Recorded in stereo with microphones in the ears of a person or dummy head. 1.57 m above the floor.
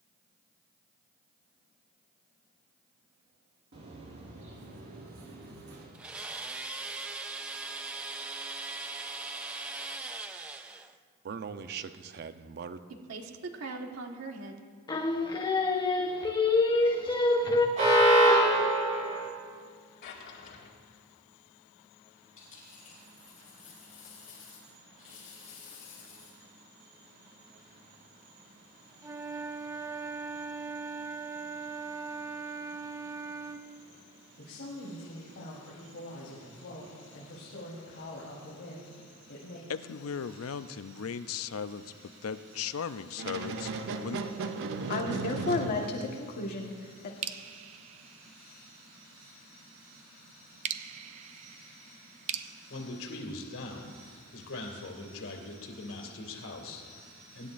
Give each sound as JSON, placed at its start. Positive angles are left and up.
{"t": 3.7, "sound": "footsteps", "side_deg": -35, "distance_m": 3.0}
{"t": 5.9, "sound": "a blender", "side_deg": -10, "distance_m": 0.6}
{"t": 11.2, "sound": "a man speaking", "side_deg": -50, "distance_m": 0.7}
{"t": 12.9, "sound": "a woman speaking", "side_deg": -80, "distance_m": 1.5}
{"t": 14.9, "sound": "singing", "side_deg": 25, "distance_m": 0.9}
{"t": 17.8, "sound": "an alarm", "side_deg": -40, "distance_m": 5.5}
{"t": 20.0, "sound": "a drawer", "side_deg": 60, "distance_m": 1.9}
{"t": 22.4, "sound": "a dropped coin", "side_deg": 45, "distance_m": 5.0}
{"t": 29.0, "sound": "a flute", "side_deg": -15, "distance_m": 0.7}
{"t": 34.4, "sound": "a woman speaking", "side_deg": 60, "distance_m": 4.0}
{"t": 39.7, "sound": "a man speaking", "side_deg": 75, "distance_m": 0.5}
{"t": 43.2, "sound": "a squeak", "side_deg": -65, "distance_m": 0.9}
{"t": 44.9, "sound": "a woman speaking", "side_deg": 55, "distance_m": 1.5}
{"t": 47.2, "sound": "dripping", "side_deg": -40, "distance_m": 0.7}
{"t": 52.7, "sound": "a man speaking", "side_deg": 75, "distance_m": 2.0}